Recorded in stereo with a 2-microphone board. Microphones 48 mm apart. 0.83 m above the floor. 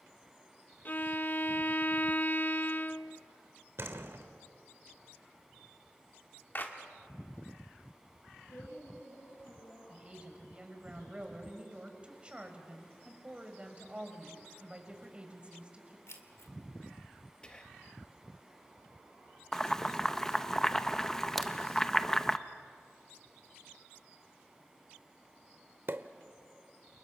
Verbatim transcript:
agent of the Underground Railroad in New York took charge of them and forwarded them to Albany and by different agencies to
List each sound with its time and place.
0.8 s a violin: 40° left (ahead or behind), 0.6 m
3.8 s a door slam: 55° right (ahead or behind), 1.9 m
6.5 s a clap: 45° left (ahead or behind), 2 m
8.5 s a woman speaking: 85° left, 6.5 m
9.9 s a woman speaking: 20° right (ahead or behind), 3.5 m
16.1 s keys jangling: 70° left (ahead or behind), 2 m
17.4 s whispering: 15° left (ahead or behind), 1.4 m
19.5 s boiling: 10° left (ahead or behind), 0.8 m
21.4 s a crack: centre (ahead or behind), 1.1 m
25.9 s a pop: 55° right (ahead or behind), 1.0 m